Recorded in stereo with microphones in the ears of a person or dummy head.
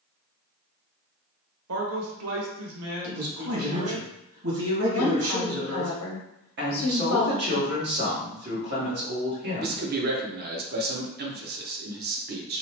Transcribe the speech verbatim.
It was quite emotional, with the One irregular shades of colleague, Earth. And soon so the followed him. children sung through Clement's old This hymn. could be recognized by some emphasis in his speech.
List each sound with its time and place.
1.7 s a man speaking: 75° right (ahead or behind), 1.0 m; by 4.0 s 50° right (ahead or behind), 1.4 m
3.0 s a man speaking: 75° right (ahead or behind), 1.6 m
4.9 s a woman speaking: 85° left, 0.8 m
6.6 s a man speaking: 55° right (ahead or behind), 1.0 m
9.6 s a man speaking: 45° right (ahead or behind), 0.6 m